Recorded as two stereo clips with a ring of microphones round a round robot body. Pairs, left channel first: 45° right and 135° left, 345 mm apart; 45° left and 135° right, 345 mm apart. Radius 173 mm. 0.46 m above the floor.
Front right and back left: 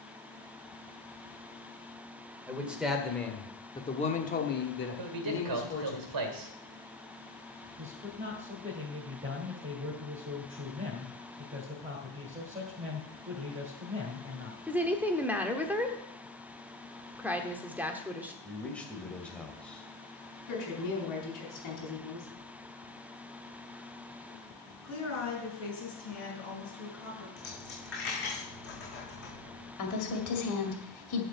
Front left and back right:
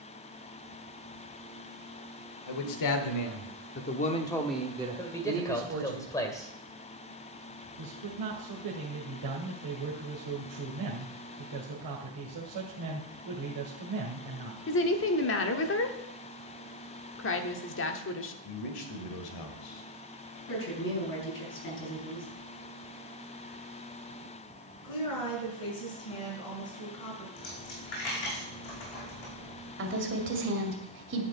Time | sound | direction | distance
2.5 | a man speaking | 50° left | 1.9 m
5.0 | a man speaking | 125° left | 2 m
7.8 | a man speaking | 160° right | 2.0 m
14.7 | a woman speaking | 55° left | 1.1 m
18.4 | a man speaking | 40° left | 2 m
20.5 | a woman speaking | 10° right | 5 m
24.8 | a woman speaking | 5° left | 6 m
27.4 | a dropped coin | 15° left | 4.5 m
29.8 | a woman speaking | 80° right | 2 m